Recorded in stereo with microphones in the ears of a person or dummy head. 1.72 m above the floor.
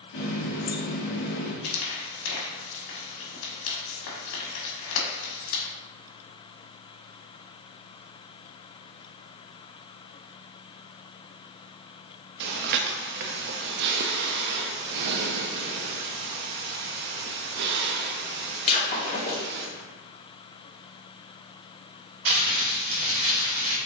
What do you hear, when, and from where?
0.1 s a running tap: 60° left (ahead or behind), 1.5 m
1.6 s frying: 80° left, 1.4 m
12.4 s breathing: 60° right (ahead or behind), 0.5 m
18.7 s breaking glass: 40° left (ahead or behind), 1.6 m
22.2 s crumpling: 75° right (ahead or behind), 1.7 m